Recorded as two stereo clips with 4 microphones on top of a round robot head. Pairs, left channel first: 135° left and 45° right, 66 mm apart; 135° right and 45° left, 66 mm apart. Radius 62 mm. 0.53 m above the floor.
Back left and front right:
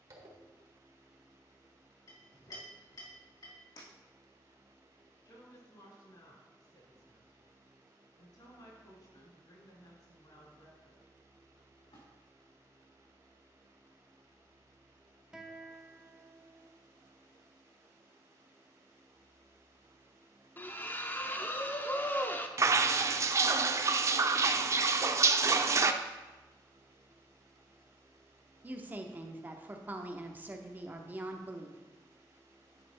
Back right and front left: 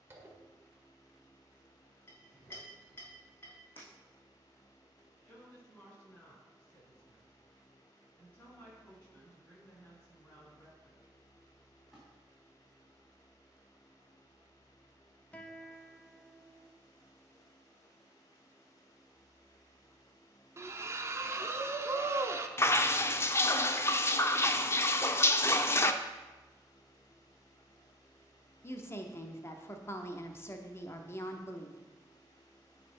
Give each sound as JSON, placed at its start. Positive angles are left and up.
{"t": 0.1, "sound": "a zipper", "azimuth_deg": -10, "distance_m": 1.8}
{"t": 2.1, "sound": "a clink", "azimuth_deg": 165, "distance_m": 2.5}
{"t": 3.8, "sound": "breaking glass", "azimuth_deg": 160, "distance_m": 3.5}
{"t": 5.2, "sound": "a woman speaking", "azimuth_deg": 155, "distance_m": 5.0}
{"t": 11.9, "sound": "a splash", "azimuth_deg": 135, "distance_m": 5.0}
{"t": 15.3, "sound": "a guitar", "azimuth_deg": -110, "distance_m": 1.0}
{"t": 20.6, "sound": "a splash", "azimuth_deg": 80, "distance_m": 0.8}
{"t": 22.6, "sound": "dripping", "azimuth_deg": -85, "distance_m": 0.6}
{"t": 28.6, "sound": "a woman speaking", "azimuth_deg": -100, "distance_m": 0.9}